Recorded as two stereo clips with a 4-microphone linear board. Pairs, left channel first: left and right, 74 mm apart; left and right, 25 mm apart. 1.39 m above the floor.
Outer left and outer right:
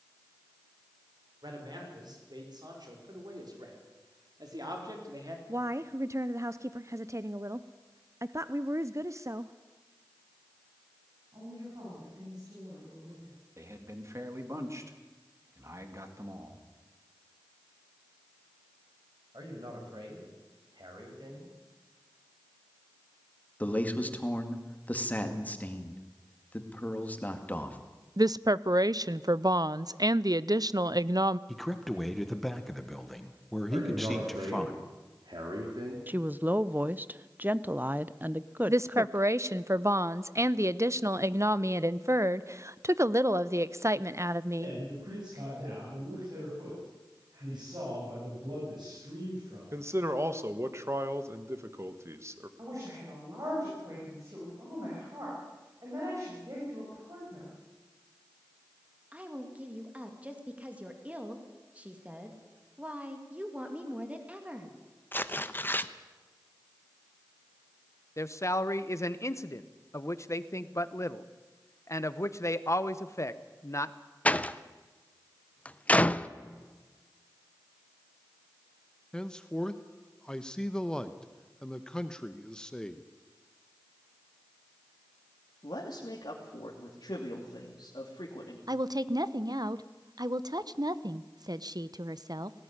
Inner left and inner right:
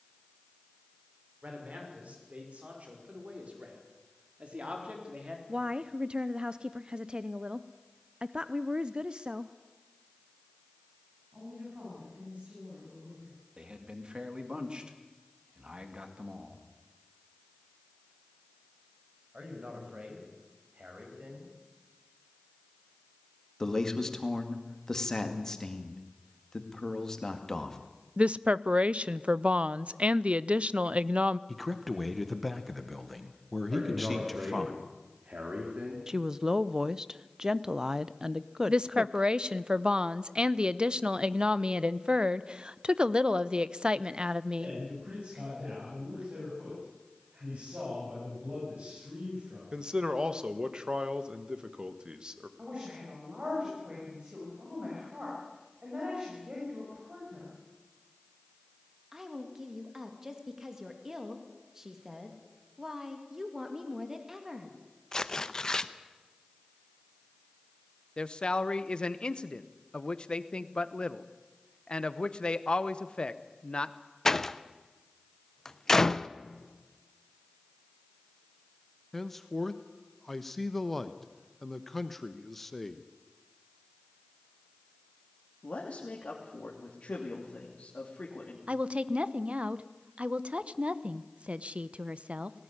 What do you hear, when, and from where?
1.4 s a man speaking: 75° right (ahead or behind), 6 m; by 5.4 s 55° right (ahead or behind), 3.5 m
5.5 s a woman speaking: 45° right (ahead or behind), 0.6 m
11.3 s a woman speaking: 65° right (ahead or behind), 8.5 m
13.6 s a man speaking: 45° right (ahead or behind), 2.5 m
19.3 s a man speaking: 75° right (ahead or behind), 6.5 m
23.6 s a man speaking: 20° left (ahead or behind), 2 m
28.2 s a woman speaking: 60° right (ahead or behind), 0.5 m
31.5 s a man speaking: 5° left (ahead or behind), 1.3 m
33.7 s a man speaking: 80° right, 3.5 m
36.1 s a woman speaking: 25° right (ahead or behind), 0.7 m
38.7 s a woman speaking: 40° right (ahead or behind), 0.7 m
44.6 s a man speaking: 85° right, 9.5 m
49.7 s a man speaking: 40° right (ahead or behind), 1.5 m
52.6 s a woman speaking: 50° right (ahead or behind), 7.5 m
59.1 s a woman speaking: 20° right (ahead or behind), 2.5 m
65.1 s tearing paper: 25° left (ahead or behind), 0.8 m
68.2 s a man speaking: 40° left (ahead or behind), 1.0 m
74.2 s a door slam: 20° left (ahead or behind), 0.5 m
79.1 s a man speaking: 10° left (ahead or behind), 0.9 m
85.6 s a man speaking: 70° left (ahead or behind), 3 m
88.7 s a woman speaking: 65° right (ahead or behind), 0.8 m